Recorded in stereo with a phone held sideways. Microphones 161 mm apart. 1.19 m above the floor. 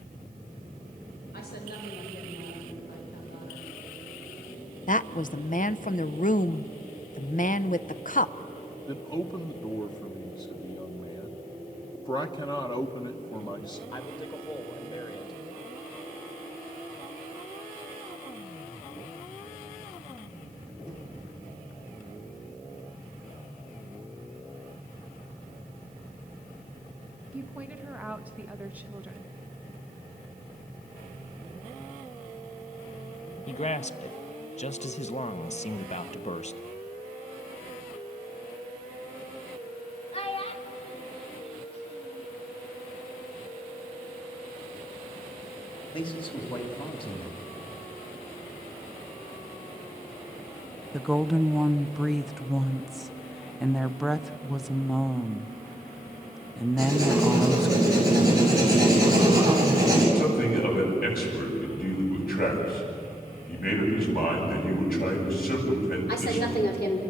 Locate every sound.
1.3 s a woman speaking: 80° left, 5 m
4.9 s a woman speaking: 55° left (ahead or behind), 0.6 m
8.9 s a man speaking: 25° left (ahead or behind), 1.0 m
13.9 s a man speaking: 30° left (ahead or behind), 1.9 m
20.9 s knocking: 40° left (ahead or behind), 8 m
27.3 s a woman speaking: 10° right (ahead or behind), 1.2 m
33.5 s a man speaking: 45° left (ahead or behind), 0.8 m
40.1 s a child speaking: 40° left (ahead or behind), 1.9 m
45.9 s a man speaking: 30° left (ahead or behind), 3 m
50.9 s a woman speaking: centre (ahead or behind), 0.6 m
56.8 s writing: 25° right (ahead or behind), 7.5 m
60.1 s a man speaking: 70° left (ahead or behind), 8.5 m
66.1 s a woman speaking: 80° left, 4.5 m